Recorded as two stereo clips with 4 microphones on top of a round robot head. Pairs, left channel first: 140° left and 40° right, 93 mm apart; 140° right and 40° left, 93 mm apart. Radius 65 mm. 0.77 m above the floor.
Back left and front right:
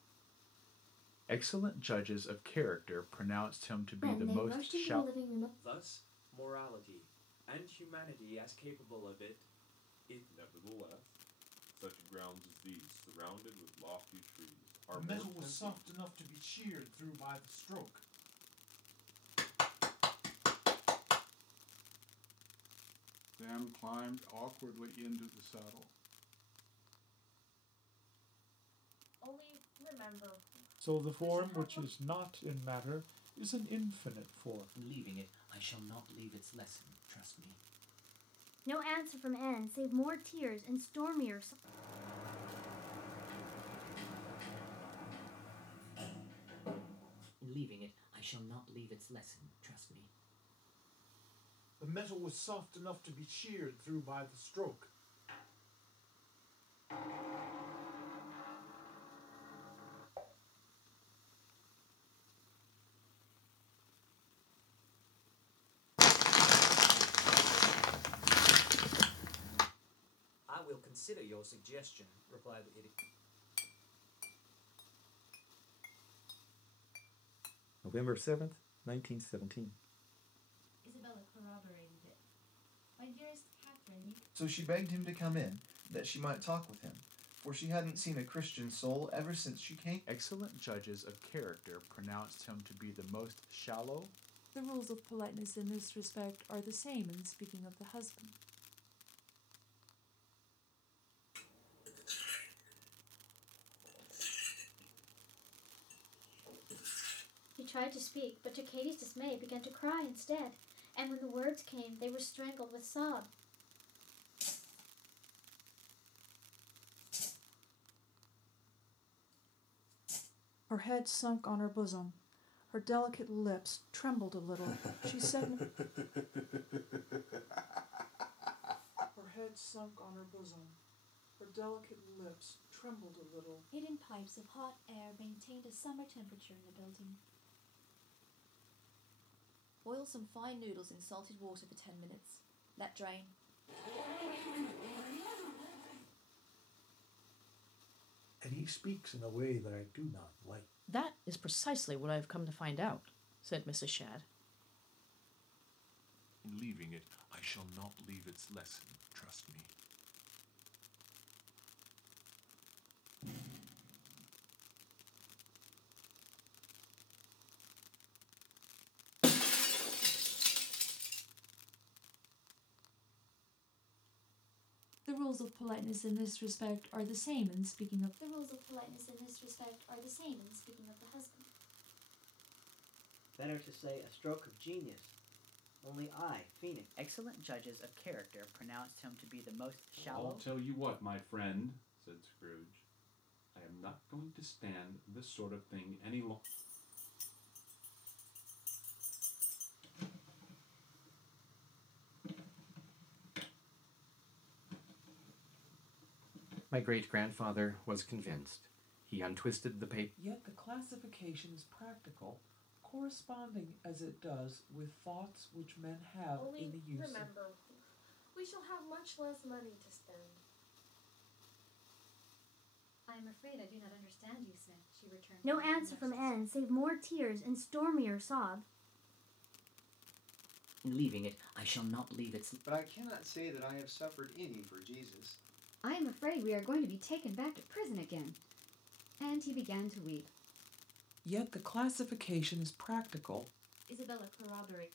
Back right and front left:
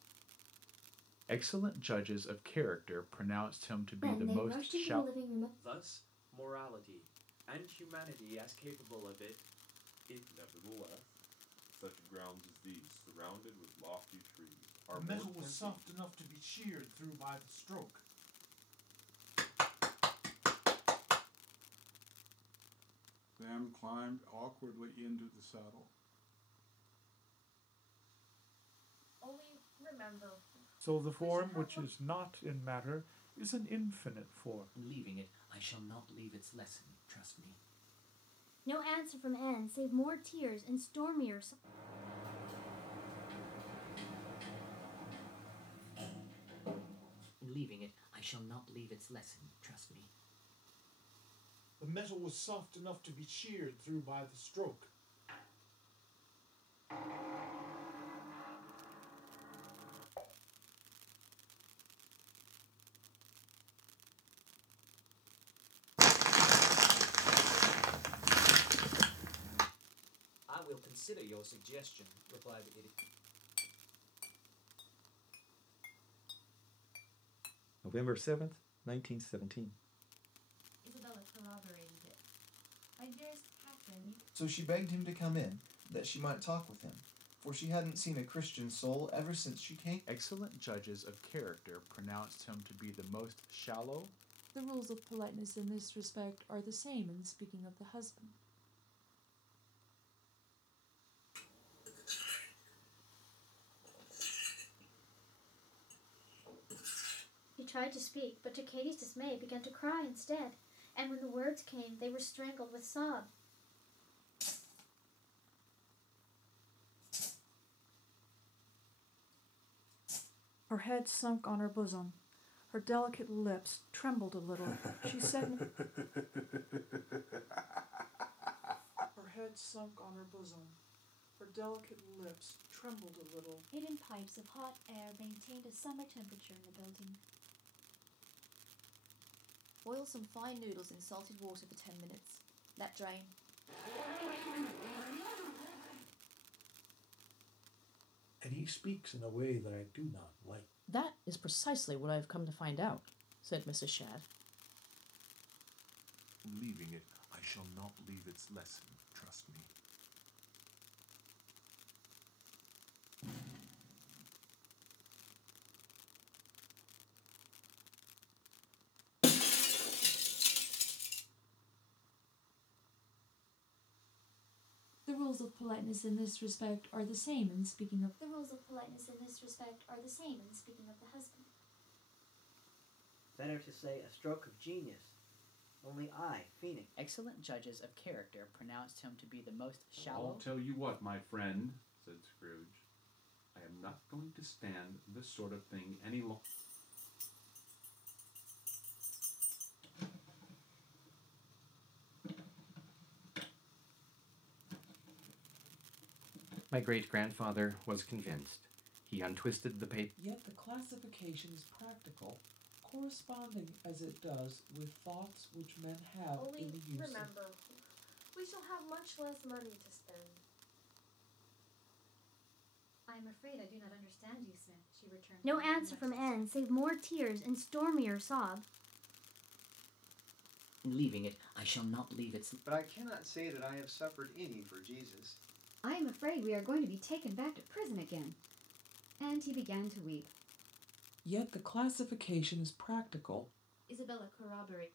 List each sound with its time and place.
1.3 s a man speaking: 95° left, 0.5 m
4.0 s a woman speaking: 105° left, 1.3 m
5.6 s a man speaking: 120° left, 1.5 m
10.3 s a man speaking: 165° left, 1.1 m
14.9 s a man speaking: 110° left, 1.8 m
19.4 s a clap: 110° left, 2.5 m
23.4 s a man speaking: 75° left, 0.9 m
29.2 s a woman speaking: 115° left, 2.5 m
30.8 s a man speaking: 25° right, 0.6 m
34.8 s a man speaking: straight behind, 1.6 m
38.7 s a woman speaking: 145° right, 0.6 m
41.6 s a sliding door: 85° left, 0.9 m
47.4 s a man speaking: 50° right, 0.9 m
51.8 s a man speaking: 20° left, 1.2 m
55.3 s a squeak: 115° left, 1.3 m
60.2 s dishes clattering: 85° right, 0.8 m
66.0 s crumpling: 95° left, 0.5 m
70.5 s a man speaking: 160° right, 1.2 m
73.0 s a clink: 175° right, 0.6 m
77.8 s a man speaking: 160° left, 0.6 m
80.8 s a woman speaking: 115° left, 2.5 m
84.3 s a man speaking: 105° right, 1.1 m
90.1 s a man speaking: 175° right, 0.6 m
94.5 s a woman speaking: 80° left, 0.6 m
101.3 s cutlery clinking: 170° left, 1.7 m
107.6 s a woman speaking: 165° left, 1.4 m
114.4 s crumpling: 165° left, 0.8 m
120.7 s a woman speaking: 155° left, 0.6 m
124.5 s laughter: 150° left, 0.7 m
129.2 s a woman speaking: 125° left, 2 m
133.7 s a woman speaking: 115° left, 1.4 m
139.8 s a woman speaking: 5° right, 0.7 m
143.7 s a zipper: 140° left, 1.5 m
148.4 s a man speaking: 170° right, 1.0 m
150.9 s a woman speaking: 140° right, 0.5 m
156.4 s a man speaking: 60° left, 0.7 m
163.2 s an explosion: 60° right, 0.5 m
169.2 s breaking glass: 140° right, 0.6 m
175.1 s a woman speaking: 135° right, 1.2 m
178.2 s a woman speaking: 155° left, 2 m
183.4 s a man speaking: 165° left, 1.5 m
187.0 s a man speaking: 110° right, 0.7 m
190.0 s a man speaking: 155° left, 1.3 m
196.4 s keys jangling: 130° left, 1.9 m
199.8 s a drawer: 170° left, 2.5 m
206.7 s a man speaking: 10° right, 0.7 m
210.2 s a woman speaking: 35° left, 1.3 m
216.4 s a woman speaking: 160° left, 2 m
223.1 s a woman speaking: 165° left, 1.8 m
225.4 s a woman speaking: 40° right, 0.5 m
230.8 s a man speaking: 155° right, 0.7 m
232.7 s a man speaking: 120° left, 1.7 m
235.8 s a woman speaking: 90° left, 0.9 m
241.2 s a woman speaking: 130° right, 0.8 m
243.9 s a woman speaking: 170° left, 2.5 m